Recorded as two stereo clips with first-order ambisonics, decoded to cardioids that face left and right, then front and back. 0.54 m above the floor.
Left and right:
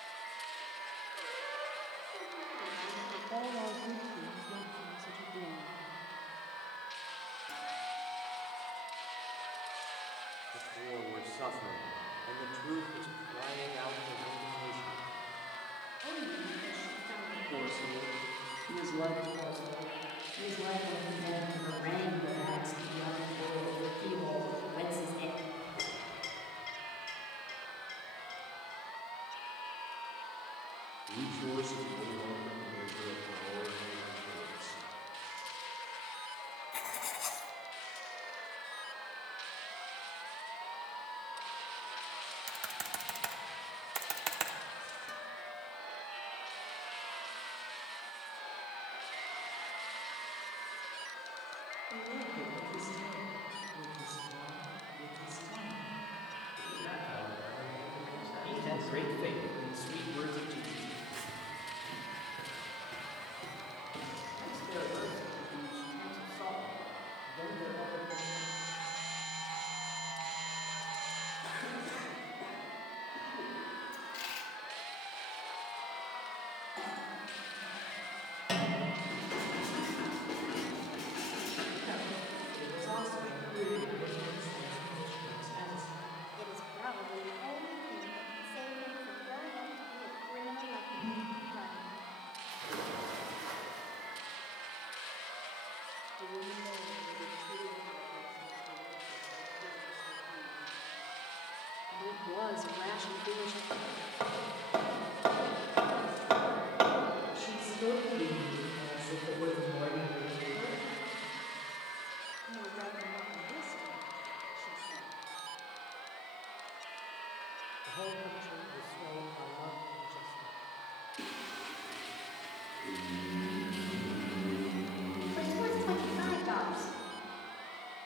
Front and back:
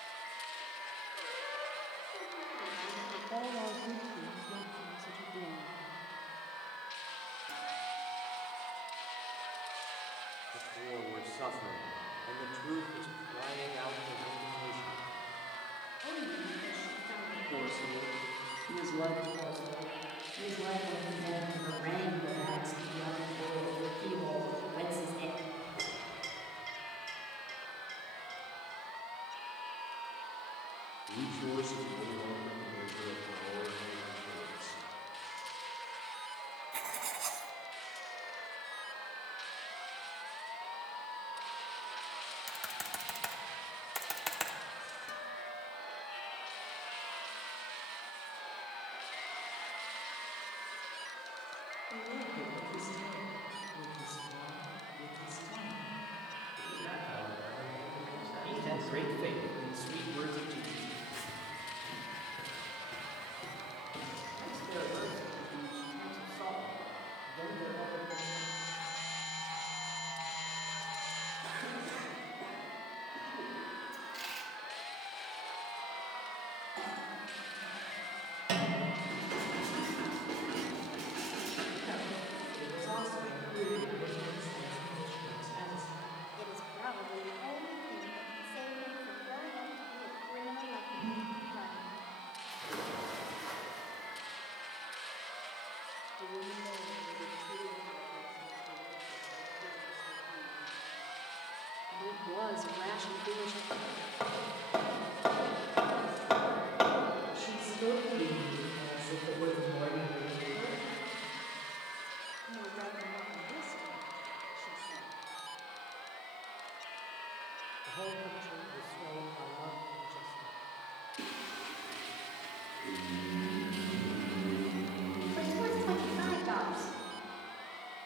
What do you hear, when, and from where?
1.1 s a squeak: 50° right, 1.2 m
3.3 s a woman speaking: 115° right, 0.8 m
7.5 s a guitar: 170° right, 1.5 m
10.5 s a man speaking: 130° right, 0.9 m
16.0 s a woman speaking: 40° right, 3.5 m
17.5 s a woman speaking: 125° right, 1.1 m
19.4 s a woman speaking: 110° left, 3.5 m
25.4 s a clink: 140° left, 4.5 m
31.1 s a man speaking: 15° right, 1.3 m
36.7 s writing: 140° left, 0.7 m
42.5 s typing on a keyboard: 95° right, 0.7 m
45.1 s a guitar: 15° left, 0.8 m
51.9 s a woman speaking: 40° right, 1.8 m
56.6 s a man speaking: 135° left, 4.5 m
58.4 s a man speaking: 140° left, 2 m
60.9 s footsteps: 55° right, 1.4 m; by 65.2 s 90° right, 4.5 m
64.3 s a man speaking: 165° left, 4 m
68.1 s an alarm: 65° right, 3 m
71.4 s a cough: 135° left, 4 m
73.9 s a dropped coin: 110° left, 2.5 m
76.8 s a clink: 175° right, 3 m
79.1 s dishes clattering: 160° left, 4.5 m
81.7 s a woman speaking: 110° right, 3.5 m
86.4 s a woman speaking: 30° left, 1.1 m
91.0 s breathing: straight behind, 1.5 m
92.5 s a splash: 110° right, 1.6 m
96.2 s a woman speaking: 100° right, 0.9 m
101.9 s a woman speaking: 120° left, 1.1 m
103.7 s hammering: 100° right, 2 m
107.3 s a woman speaking: 170° left, 2 m
112.5 s a woman speaking: 165° right, 1.1 m
117.9 s a man speaking: 115° left, 1.3 m
121.2 s singing: 175° right, 0.6 m
125.3 s a woman speaking: 135° left, 3 m